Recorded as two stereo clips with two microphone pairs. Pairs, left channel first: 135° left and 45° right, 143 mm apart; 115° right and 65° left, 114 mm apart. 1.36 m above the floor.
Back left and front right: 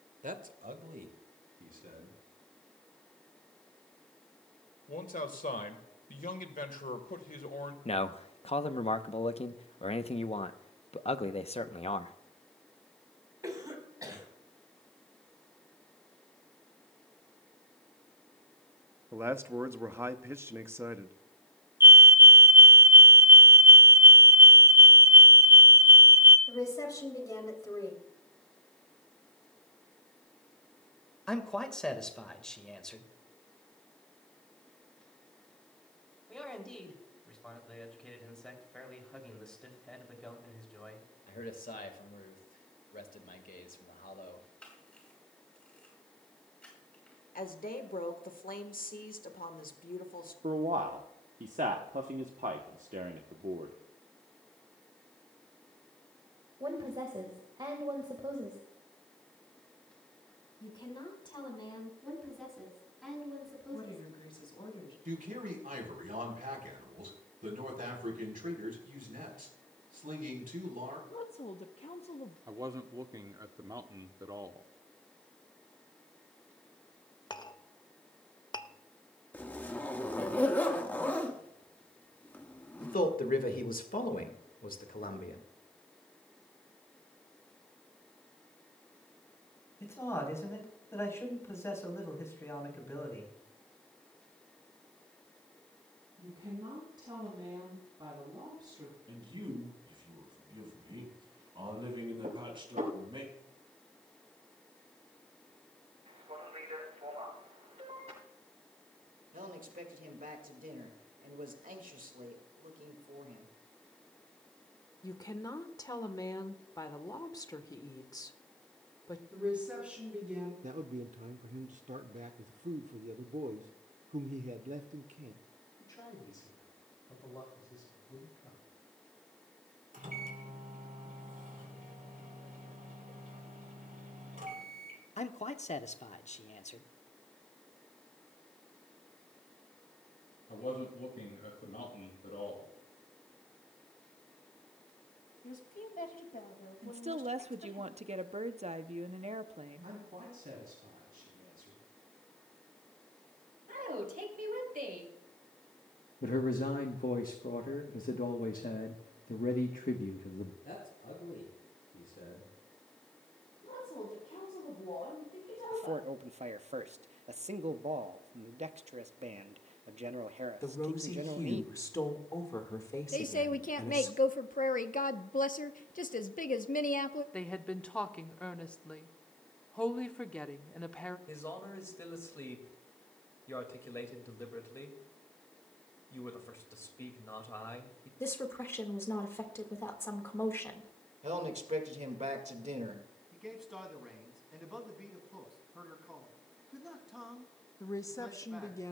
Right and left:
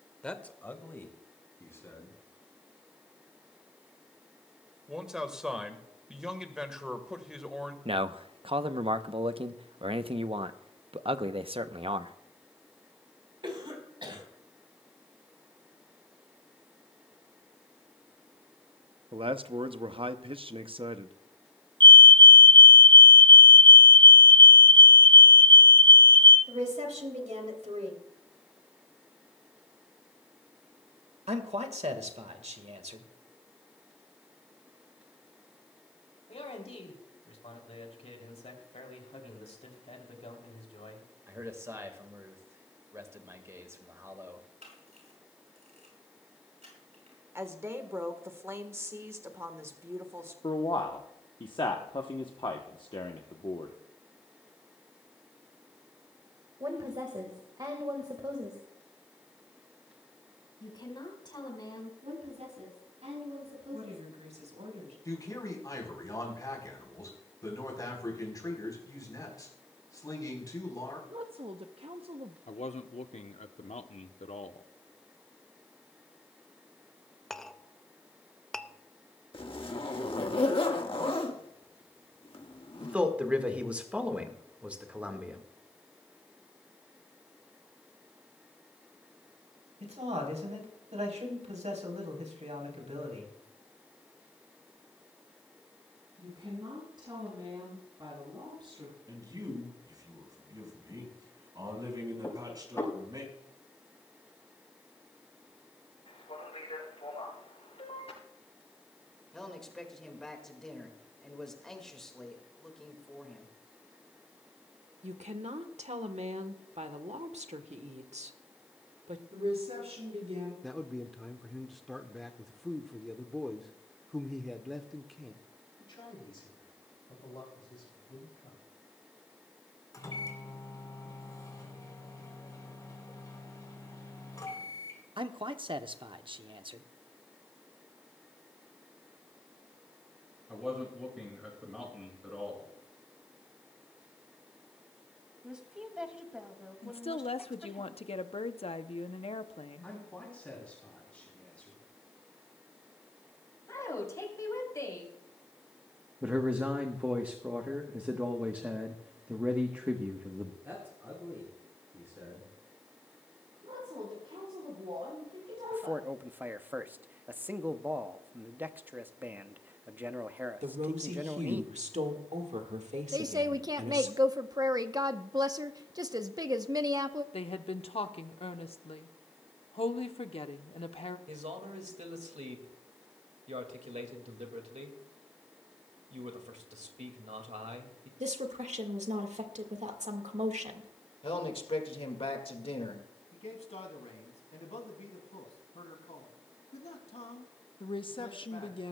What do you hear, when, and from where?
0.2 s a man speaking: 30° right, 1.0 m; by 2.2 s 50° right, 3.5 m
4.9 s a man speaking: 150° left, 1.5 m
7.8 s a man speaking: 100° left, 0.7 m
13.4 s a cough: 20° left, 4.5 m
19.1 s a man speaking: 30° left, 0.6 m
21.8 s a fire alarm: 30° left, 1.7 m
26.5 s a woman speaking: 70° left, 3 m
31.3 s a man speaking: 50° left, 1.7 m
36.3 s a man speaking: 135° right, 3 m
41.3 s a man speaking: 130° left, 1.7 m
44.6 s a camera shutter: 55° left, 5.5 m
47.4 s a woman speaking: 135° left, 1.4 m
50.4 s a man speaking: 70° right, 0.9 m
56.6 s a woman speaking: 15° left, 1.7 m
60.6 s a woman speaking: 165° right, 4.5 m
62.0 s a woman speaking: 50° left, 8 m
63.7 s a woman speaking: 85° left, 4.5 m
65.0 s a man speaking: 55° right, 4 m
71.1 s a woman speaking: 95° left, 0.8 m
72.5 s a man speaking: 105° right, 0.9 m
77.3 s a clink: 160° left, 0.7 m
79.3 s a zipper: 145° right, 1.4 m
82.8 s a man speaking: 145° left, 1.7 m
89.8 s a man speaking: 65° left, 4 m
96.2 s a woman speaking: 15° left, 6 m
99.1 s a man speaking: 10° left, 5 m
102.2 s dishes clattering: 50° right, 5.5 m
106.0 s a man speaking: 90° right, 6 m
109.3 s a man speaking: 30° right, 1.9 m
115.0 s a woman speaking: 75° left, 1.2 m
119.3 s a woman speaking: 40° left, 8.5 m
120.6 s a man speaking: 25° right, 0.8 m
125.8 s a man speaking: 160° right, 3.5 m
129.9 s a microwave: 55° right, 3.5 m
135.2 s a man speaking: 105° left, 0.8 m
140.5 s a man speaking: 150° left, 6.5 m
145.4 s a woman speaking: 145° left, 2.5 m
146.8 s a woman speaking: 85° right, 0.6 m
149.8 s a man speaking: 35° right, 3 m
153.7 s a woman speaking: 55° right, 3.5 m
156.2 s a man speaking: 140° left, 1.1 m
160.6 s a man speaking: 140° left, 6.5 m
163.6 s a woman speaking: 100° left, 4.5 m
165.7 s a man speaking: 5° right, 0.6 m
170.6 s a woman speaking: 70° left, 1.7 m
173.1 s a woman speaking: 120° left, 0.8 m
177.3 s a woman speaking: 140° right, 0.8 m
181.3 s a man speaking: 65° left, 2 m
188.2 s a woman speaking: 65° left, 1.7 m
191.2 s a man speaking: 80° right, 2.0 m
193.3 s a man speaking: 130° right, 2.5 m
197.8 s a woman speaking: 155° right, 0.8 m